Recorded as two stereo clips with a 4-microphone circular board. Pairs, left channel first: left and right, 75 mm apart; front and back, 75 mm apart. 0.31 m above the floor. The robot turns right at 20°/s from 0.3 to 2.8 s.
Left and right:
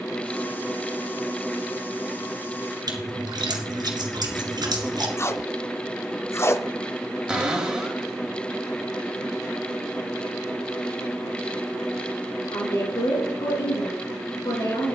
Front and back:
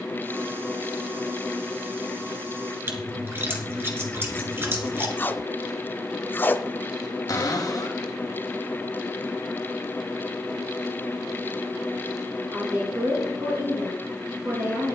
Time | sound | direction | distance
2.9 | a splash | 120° right | 2 m
5.2 | tape being pulled | 50° left | 0.6 m
7.3 | a cupboard door | 15° right | 2 m
12.5 | a woman speaking | 115° left | 4.5 m